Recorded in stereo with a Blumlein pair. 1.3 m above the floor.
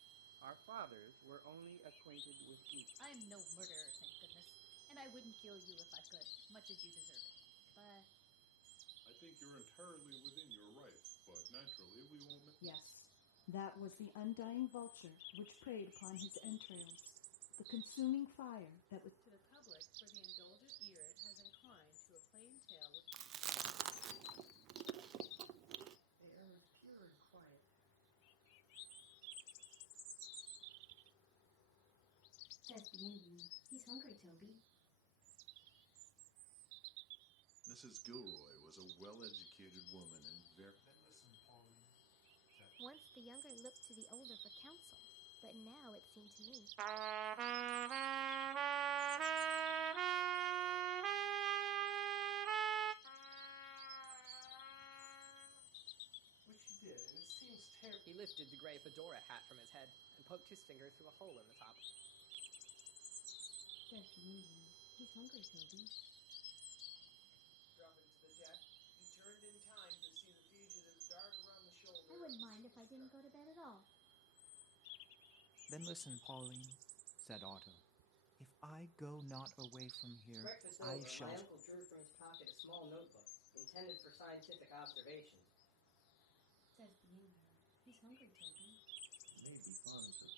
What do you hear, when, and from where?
0.4 s a man speaking: 60° right, 0.6 m
3.0 s a woman speaking: 5° right, 1.8 m
9.1 s a man speaking: straight ahead, 2.5 m
12.6 s a woman speaking: 55° left, 0.7 m
19.2 s a woman speaking: 35° left, 2 m
23.1 s chewing: 35° right, 0.6 m
26.2 s a woman speaking: 65° right, 1.4 m
32.6 s a woman speaking: 5° left, 4.5 m
37.7 s a man speaking: 20° right, 1.5 m
40.8 s a man speaking: 50° left, 6.5 m
42.8 s a woman speaking: 5° right, 0.7 m
46.8 s a trumpet: 30° right, 0.5 m
53.0 s a trumpet: 45° left, 1.5 m
56.5 s a man speaking: 45° left, 6 m
58.1 s a man speaking: 35° right, 0.7 m
63.9 s a woman speaking: 40° left, 1.1 m
67.8 s a woman speaking: 45° left, 6.5 m
72.1 s a woman speaking: 5° right, 1.0 m
75.7 s a man speaking: straight ahead, 0.7 m
80.4 s a man speaking: 60° left, 4 m
86.7 s a woman speaking: 20° right, 2.5 m
89.3 s a man speaking: 70° right, 1.1 m